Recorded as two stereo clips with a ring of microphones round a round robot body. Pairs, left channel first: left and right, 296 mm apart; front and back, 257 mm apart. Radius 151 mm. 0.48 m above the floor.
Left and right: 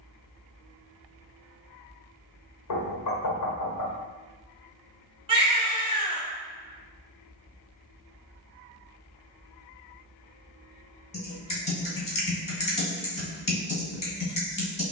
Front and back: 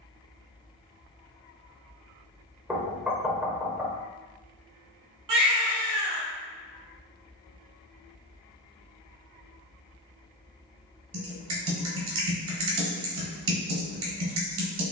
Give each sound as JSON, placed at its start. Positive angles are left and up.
{"t": 2.7, "sound": "knocking", "azimuth_deg": 90, "distance_m": 1.3}
{"t": 5.3, "sound": "a baby crying", "azimuth_deg": -165, "distance_m": 2.0}
{"t": 11.1, "sound": "typing on a keyboard", "azimuth_deg": 160, "distance_m": 1.5}